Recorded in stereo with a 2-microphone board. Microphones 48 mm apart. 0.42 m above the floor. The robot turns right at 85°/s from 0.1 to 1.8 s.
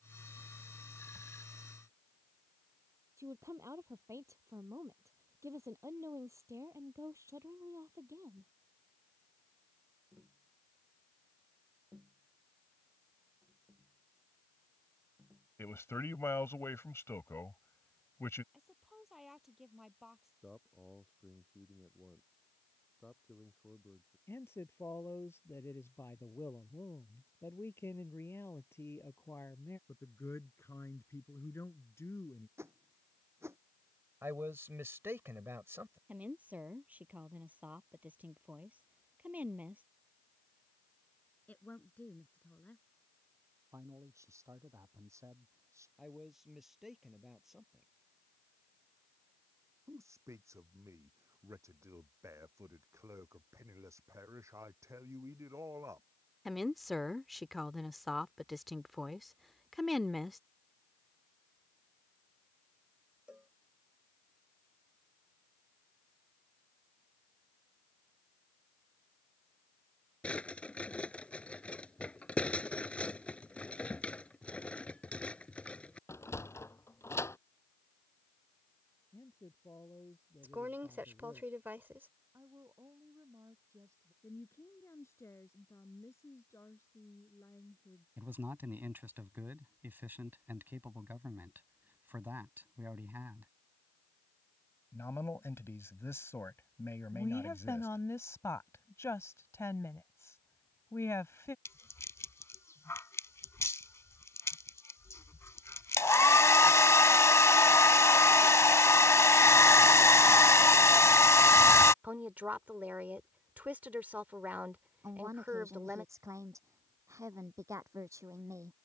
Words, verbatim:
She would come out of her faint for a moment, give us an unknowing stare, and go shudderingly off again. It was thirty miles away from Stokoe, which is... I suppose I ought to give my box... Stop all spring feeding at once. Stop killing shorebirds. Hence it follows that it is by the will alone that we can in reality acquire merit. But the good, kind people who don't do anything... I was mistaken about something. Come in, sir, she called in a soft but distinct voice. Come in, miss. It won't do, Mister Toller. Finally, she started up and said, I was mistaken about something. Who speaks of me, wretched little barefooted clerk of penniless parish? I tell you, eat it all up. Come in, sir, she called in a soft but distinct voice. Come in, miss. It follows that scorning such paltry devices. I will only remark just then you came downstairs and found Missus Darcy Langford. It was not in the interest of good, efficient, and capable government, for that we already had. Nominal entities of this sort may or may we not exist. We have been on this spot just ten minutes. We have fifty. Ponia dropped the lariat, twisted herself around, On and one curved occasion, the lemon. He exclaimed, Heaven begat virtue in me.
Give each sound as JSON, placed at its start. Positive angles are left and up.
{"t": 3.2, "sound": "a woman speaking", "side_deg": -80}
{"t": 10.1, "sound": "tapping", "side_deg": -45}
{"t": 15.6, "sound": "a man speaking", "side_deg": 60}
{"t": 18.5, "sound": "a woman speaking", "side_deg": -10}
{"t": 20.4, "sound": "a man speaking", "side_deg": 10}
{"t": 24.3, "sound": "a man speaking", "side_deg": 55}
{"t": 29.9, "sound": "a man speaking", "side_deg": 65}
{"t": 32.6, "sound": "a whoosh", "side_deg": -60}
{"t": 34.2, "sound": "a man speaking", "side_deg": -55}
{"t": 36.1, "sound": "a woman speaking", "side_deg": -30}
{"t": 41.5, "sound": "a woman speaking", "side_deg": 35}
{"t": 43.7, "sound": "a man speaking", "side_deg": -80}
{"t": 46.0, "sound": "a man speaking", "side_deg": -5}
{"t": 49.9, "sound": "a man speaking", "side_deg": -80}
{"t": 56.5, "sound": "a woman speaking", "side_deg": 0}
{"t": 63.3, "sound": "a cowbell", "side_deg": -25}
{"t": 70.2, "sound": "a drawer", "side_deg": 25}
{"t": 76.1, "sound": "a sliding door", "side_deg": 65}
{"t": 79.1, "sound": "a man speaking", "side_deg": 85}
{"t": 80.4, "sound": "a woman speaking", "side_deg": -45}
{"t": 82.3, "sound": "a woman speaking", "side_deg": -80}
{"t": 84.2, "sound": "a woman speaking", "side_deg": 65}
{"t": 88.2, "sound": "a man speaking", "side_deg": -45}
{"t": 94.9, "sound": "a man speaking", "side_deg": 60}
{"t": 97.1, "sound": "a woman speaking", "side_deg": 70}
{"t": 101.7, "sound": "a rattle", "side_deg": 75}
{"t": 106.0, "sound": "a hair dryer", "side_deg": 75}
{"t": 112.0, "sound": "a woman speaking", "side_deg": -35}
{"t": 115.0, "sound": "a woman speaking", "side_deg": -85}